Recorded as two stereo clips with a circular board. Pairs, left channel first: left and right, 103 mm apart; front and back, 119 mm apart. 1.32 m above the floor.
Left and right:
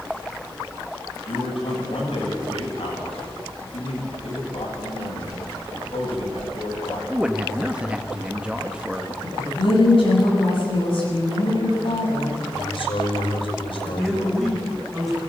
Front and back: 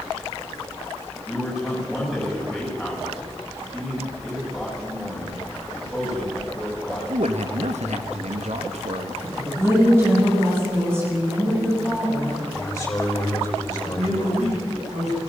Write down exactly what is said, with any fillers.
You will come one day to eight hours. You need three o'clock in the morning. Closing at four o'clock. I wouldn't have nothing happening, George, for a good gentle hospital stream. And so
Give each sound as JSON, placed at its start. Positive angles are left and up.
{"t": 1.3, "sound": "a man speaking", "azimuth_deg": 90, "distance_m": 9.0}
{"t": 7.1, "sound": "a man speaking", "azimuth_deg": -170, "distance_m": 1.8}
{"t": 9.2, "sound": "a woman speaking", "azimuth_deg": 110, "distance_m": 9.0}
{"t": 12.5, "sound": "a man speaking", "azimuth_deg": 65, "distance_m": 5.0}
{"t": 13.8, "sound": "a man speaking", "azimuth_deg": 180, "distance_m": 8.5}